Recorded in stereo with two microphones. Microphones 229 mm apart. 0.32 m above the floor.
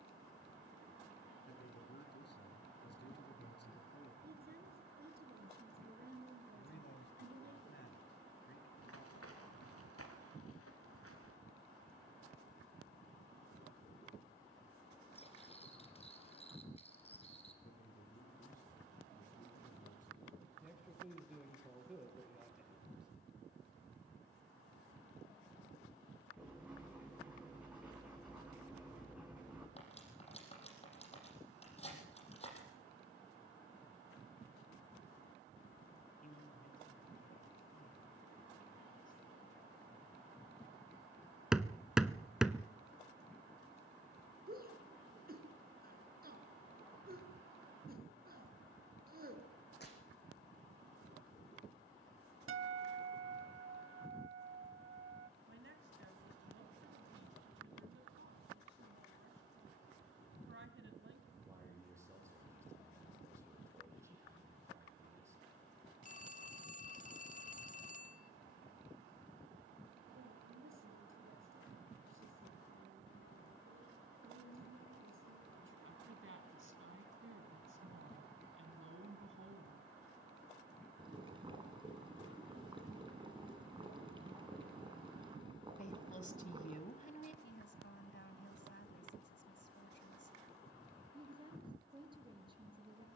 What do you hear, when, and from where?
1.5 s a man speaking: 50° left (ahead or behind), 4.5 m
4.2 s a woman speaking: 45° right (ahead or behind), 4.5 m
6.5 s a man speaking: 55° left (ahead or behind), 2 m
8.8 s running footsteps: 85° left, 4 m; by 11.3 s 75° left (ahead or behind), 3 m
15.2 s cutlery clinking: 25° left (ahead or behind), 2.5 m
17.6 s a man speaking: 30° left (ahead or behind), 6 m
20.6 s a man speaking: 5° right (ahead or behind), 6.5 m
26.4 s writing: 5° right (ahead or behind), 5 m
29.8 s cutlery clinking: 25° left (ahead or behind), 7 m
36.2 s a man speaking: 35° left (ahead or behind), 9 m
41.5 s hammering: 5° right (ahead or behind), 0.8 m
44.5 s a shout: 40° right (ahead or behind), 4.5 m
49.8 s tearing paper: 45° left (ahead or behind), 4.5 m
52.5 s a guitar: 65° right (ahead or behind), 0.5 m
55.5 s a woman speaking: 65° right (ahead or behind), 2.0 m
61.4 s a man speaking: 10° right (ahead or behind), 9 m
66.0 s a phone ringing: 35° left (ahead or behind), 0.9 m
70.1 s a woman speaking: 65° right (ahead or behind), 7.5 m
75.8 s a woman speaking: 65° right (ahead or behind), 3 m
81.0 s boiling: 20° right (ahead or behind), 3 m
85.8 s a woman speaking: 35° left (ahead or behind), 1.8 m
87.4 s a woman speaking: 55° left (ahead or behind), 1.9 m
91.1 s a woman speaking: 20° right (ahead or behind), 6.5 m